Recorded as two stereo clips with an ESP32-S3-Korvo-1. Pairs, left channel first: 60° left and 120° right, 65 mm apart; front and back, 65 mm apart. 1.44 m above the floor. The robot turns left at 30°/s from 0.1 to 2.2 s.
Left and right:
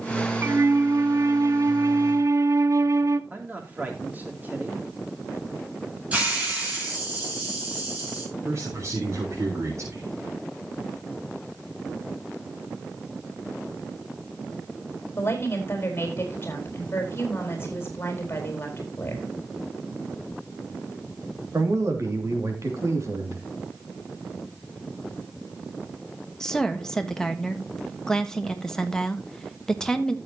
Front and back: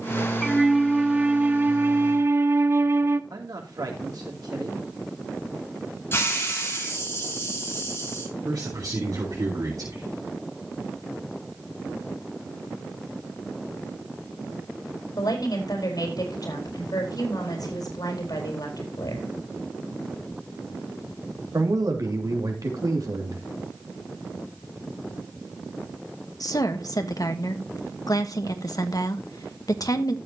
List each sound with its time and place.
0.4 s a flute: 85° right, 0.6 m; by 3.2 s 140° right, 0.6 m
3.3 s a man speaking: straight behind, 3 m
6.1 s a hiss: 50° right, 7 m
8.4 s a man speaking: 150° right, 4 m
15.2 s a woman speaking: 10° left, 4.5 m
21.5 s a man speaking: 155° right, 2.5 m
26.4 s a woman speaking: 20° right, 1.4 m